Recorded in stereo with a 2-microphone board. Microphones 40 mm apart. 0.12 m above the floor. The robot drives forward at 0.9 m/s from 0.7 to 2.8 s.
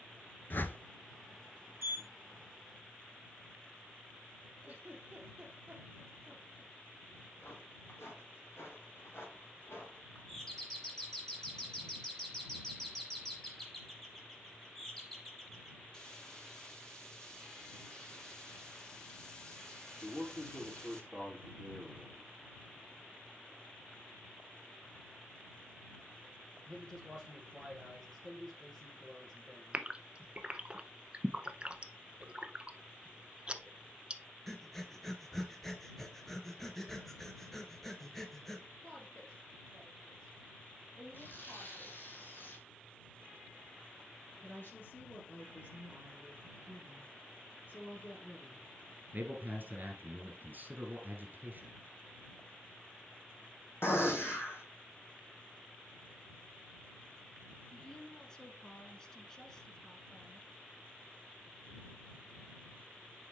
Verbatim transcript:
So what's until the first dog of the day or whatever? I think you just watched me with quiet eyes. It's going to be spacing chords and things. Dogfish. Dogfish. Only dogfish. But I shall see what life is now with Eden. So I'll get ready. Mabel passed an afternoon of considerable agitation. You not so far as to justify her.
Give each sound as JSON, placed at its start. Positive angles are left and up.
{"t": 0.5, "sound": "a whoosh", "side_deg": 50, "distance_m": 0.5}
{"t": 1.8, "sound": "a sliding door", "side_deg": -65, "distance_m": 0.6}
{"t": 4.6, "sound": "a giggle", "side_deg": -25, "distance_m": 2.5}
{"t": 7.2, "sound": "footsteps", "side_deg": 90, "distance_m": 3.0}
{"t": 10.3, "sound": "a doorbell", "side_deg": 10, "distance_m": 1.7}
{"t": 15.9, "sound": "frying", "side_deg": 15, "distance_m": 3.5}
{"t": 20.0, "sound": "a man speaking", "side_deg": 25, "distance_m": 3.5}
{"t": 26.7, "sound": "a man speaking", "side_deg": 5, "distance_m": 2.0}
{"t": 29.7, "sound": "a gasp", "side_deg": -25, "distance_m": 0.5}
{"t": 34.5, "sound": "breathing", "side_deg": 5, "distance_m": 0.9}
{"t": 38.8, "sound": "a woman speaking", "side_deg": 25, "distance_m": 3.0}
{"t": 41.1, "sound": "tearing paper", "side_deg": 50, "distance_m": 1.6}
{"t": 44.4, "sound": "a woman speaking", "side_deg": 50, "distance_m": 2.0}
{"t": 49.1, "sound": "a man speaking", "side_deg": -45, "distance_m": 1.8}
{"t": 53.8, "sound": "a gunshot", "side_deg": 70, "distance_m": 1.5}
{"t": 57.7, "sound": "a woman speaking", "side_deg": 15, "distance_m": 1.1}